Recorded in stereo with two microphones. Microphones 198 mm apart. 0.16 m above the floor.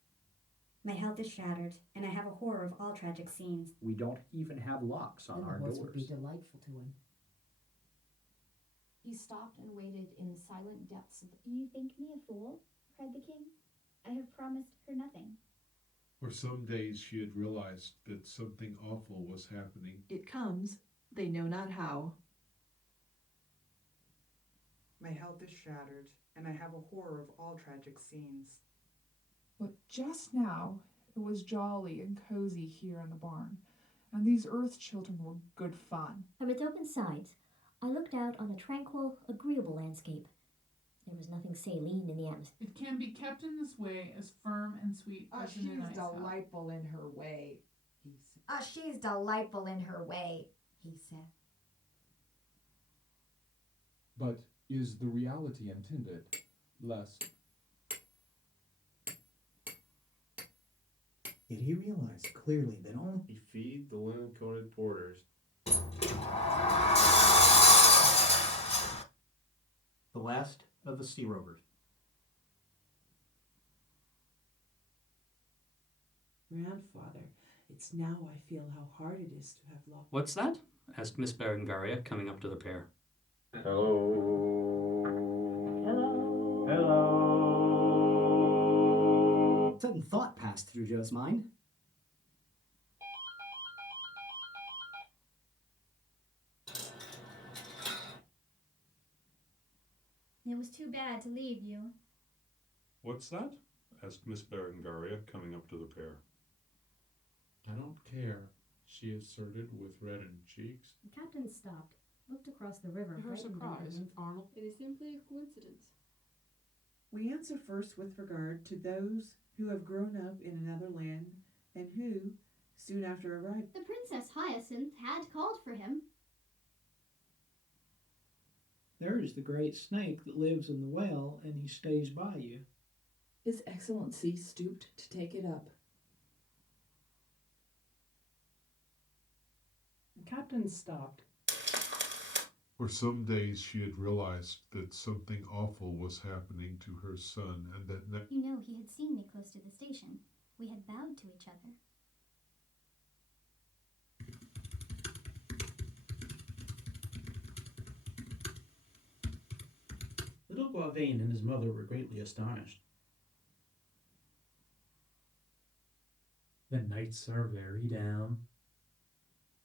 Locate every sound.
0.8 s a woman speaking: 30° right (ahead or behind), 2.5 m
3.8 s a man speaking: 10° right (ahead or behind), 2.5 m
5.3 s a woman speaking: 20° right (ahead or behind), 3 m
9.0 s a woman speaking: 15° right (ahead or behind), 4.5 m
11.4 s a woman speaking: 10° right (ahead or behind), 4 m
16.2 s a man speaking: 5° left (ahead or behind), 3 m
20.1 s a woman speaking: 5° right (ahead or behind), 1.3 m
25.0 s a woman speaking: 5° right (ahead or behind), 2.5 m
29.6 s a woman speaking: centre (ahead or behind), 3 m
36.4 s a woman speaking: 30° right (ahead or behind), 1.1 m
42.6 s a woman speaking: 25° right (ahead or behind), 1.7 m
45.3 s a woman speaking: 5° left (ahead or behind), 4 m
48.5 s a woman speaking: 20° left (ahead or behind), 1.5 m
54.2 s a man speaking: 20° right (ahead or behind), 4 m
56.3 s hammering: 10° right (ahead or behind), 2 m
61.5 s a man speaking: 15° right (ahead or behind), 3 m
63.3 s a man speaking: 45° right (ahead or behind), 1.8 m
65.7 s a sliding door: 30° left (ahead or behind), 0.8 m
70.1 s a man speaking: 25° left (ahead or behind), 1.2 m
76.5 s a woman speaking: 25° right (ahead or behind), 3 m
80.1 s a man speaking: centre (ahead or behind), 1.0 m
83.5 s singing: 10° right (ahead or behind), 4 m
89.8 s a man speaking: 20° right (ahead or behind), 1.6 m
93.0 s a ringtone: 15° right (ahead or behind), 3 m
96.7 s a dropped coin: centre (ahead or behind), 2.5 m
100.5 s a woman speaking: 45° right (ahead or behind), 2.0 m
103.0 s a man speaking: centre (ahead or behind), 3.5 m
107.6 s a man speaking: 40° right (ahead or behind), 1.8 m
111.0 s a woman speaking: 10° left (ahead or behind), 3 m
113.2 s a woman speaking: 20° left (ahead or behind), 1.1 m
114.5 s a woman speaking: 25° right (ahead or behind), 3 m
117.1 s a woman speaking: 15° right (ahead or behind), 2.5 m
123.7 s a woman speaking: 30° right (ahead or behind), 1.4 m
129.0 s a man speaking: 45° right (ahead or behind), 1.4 m
133.4 s a woman speaking: 15° right (ahead or behind), 3 m
140.2 s a woman speaking: 20° right (ahead or behind), 2.5 m
141.5 s frying: 70° right (ahead or behind), 1.5 m
142.8 s a man speaking: 20° left (ahead or behind), 1.1 m
148.3 s a woman speaking: 25° right (ahead or behind), 1.1 m
154.2 s typing on a keyboard: 30° left (ahead or behind), 1.2 m
160.5 s a man speaking: 40° right (ahead or behind), 1.8 m
166.7 s a man speaking: 20° right (ahead or behind), 4 m